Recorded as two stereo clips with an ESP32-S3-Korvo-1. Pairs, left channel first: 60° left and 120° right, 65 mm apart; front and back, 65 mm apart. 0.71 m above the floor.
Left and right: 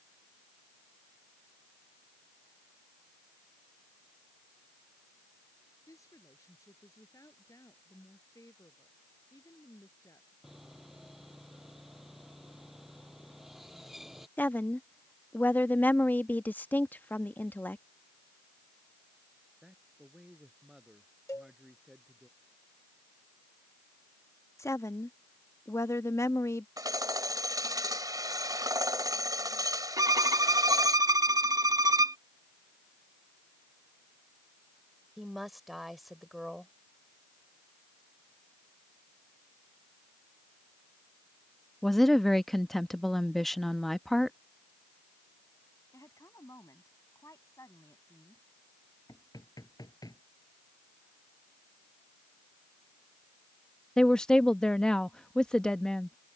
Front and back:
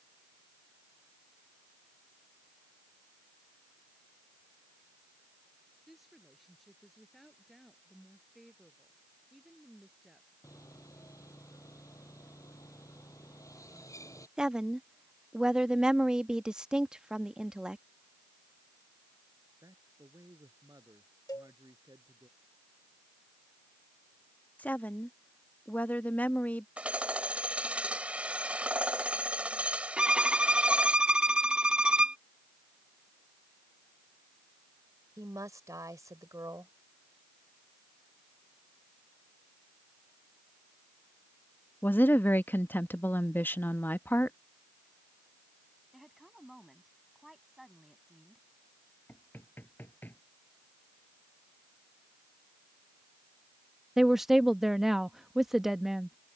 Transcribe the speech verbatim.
This relationship is without doubt the more favorable, even when looked at. seven. Whether the memory be distinct from the intellect. That's the way with mother, Marjorie said to Dora. seven. Whether the memory He must die, said the girl. Was it a very contemptible ambition on my part? There had come a moment, quite suddenly it seemed. They were stabled there now, with the dead man.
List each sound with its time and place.
5.9 s a woman speaking: 90° left
10.4 s sawing: 35° right
14.4 s a woman speaking: 110° left
19.6 s a man speaking: 160° left
21.3 s a cowbell: 25° left
24.6 s a woman speaking: 60° left
26.8 s hammering: 110° right
30.0 s a violin: 105° right
35.2 s a woman speaking: 150° left
41.8 s a woman speaking: 25° right
45.9 s a woman speaking: 95° left
49.1 s knocking: 60° left
54.0 s a woman speaking: 110° left